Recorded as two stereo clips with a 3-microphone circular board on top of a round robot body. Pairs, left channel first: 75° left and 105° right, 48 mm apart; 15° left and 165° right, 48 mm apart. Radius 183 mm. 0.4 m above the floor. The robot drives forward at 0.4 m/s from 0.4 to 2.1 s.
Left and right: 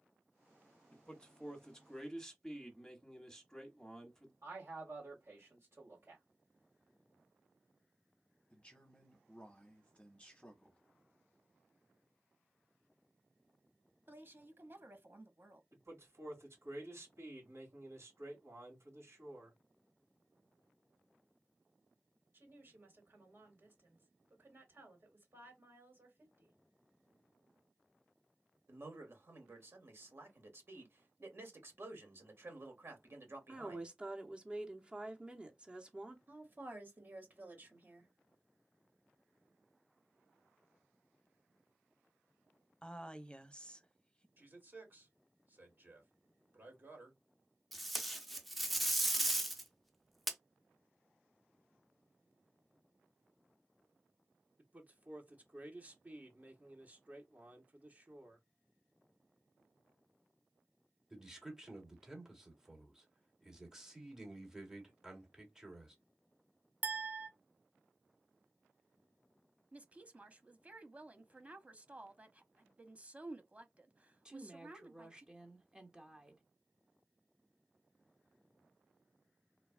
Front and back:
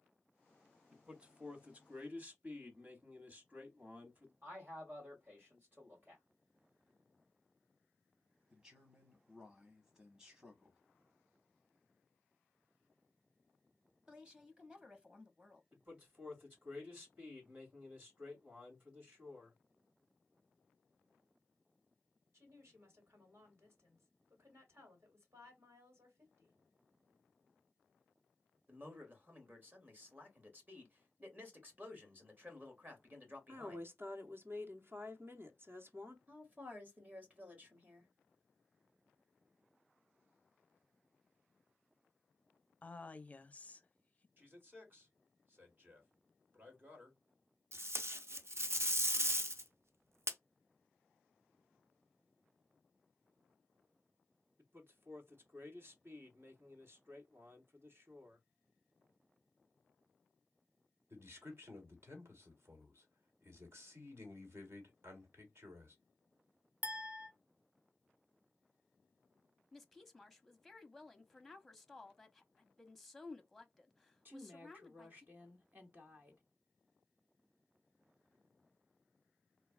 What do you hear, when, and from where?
0.9 s a man speaking: 130° left, 1.3 m; by 4.3 s 150° left, 1.5 m
4.4 s a man speaking: 125° right, 1.9 m
8.5 s a man speaking: 130° left, 1.1 m
14.1 s a woman speaking: 105° right, 1.3 m
15.7 s a man speaking: 120° right, 2 m
22.3 s a woman speaking: 145° right, 2.5 m
28.7 s a man speaking: 125° right, 1.7 m
33.5 s a woman speaking: 170° right, 1.0 m
36.3 s a woman speaking: 130° right, 1.8 m
42.8 s a woman speaking: 25° left, 0.8 m
44.4 s a man speaking: 135° right, 2 m
47.7 s tape being pulled: 165° left, 0.5 m
54.6 s a man speaking: 155° right, 1.2 m
61.1 s a man speaking: 175° left, 1.6 m
66.8 s a clink: 135° right, 0.9 m
69.7 s a woman speaking: 75° right, 0.9 m
74.2 s a woman speaking: 165° right, 1.3 m